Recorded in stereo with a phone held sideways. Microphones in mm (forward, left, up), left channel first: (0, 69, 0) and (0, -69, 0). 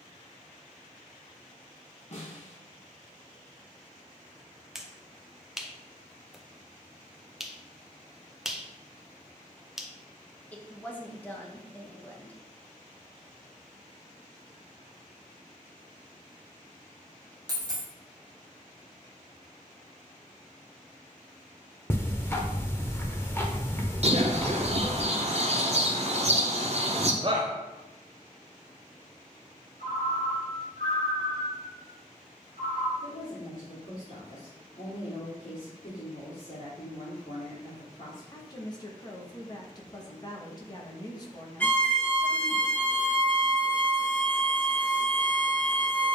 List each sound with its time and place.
2.1 s a snare drum: 55° left (ahead or behind), 1.9 m
4.8 s a finger snap: 5° right (ahead or behind), 0.6 m
10.5 s a woman speaking: 10° left (ahead or behind), 0.9 m
17.5 s a dropped coin: 30° right (ahead or behind), 1.0 m
21.9 s ticking: 20° left (ahead or behind), 0.7 m
24.0 s a bird: 50° right (ahead or behind), 0.7 m
27.2 s a shout: 40° right (ahead or behind), 0.5 m
29.8 s a ringtone: 75° left (ahead or behind), 1.3 m
33.0 s a woman speaking: 70° left (ahead or behind), 2 m
38.3 s a woman speaking: 30° left (ahead or behind), 1.0 m
41.6 s a violin: 10° left (ahead or behind), 0.7 m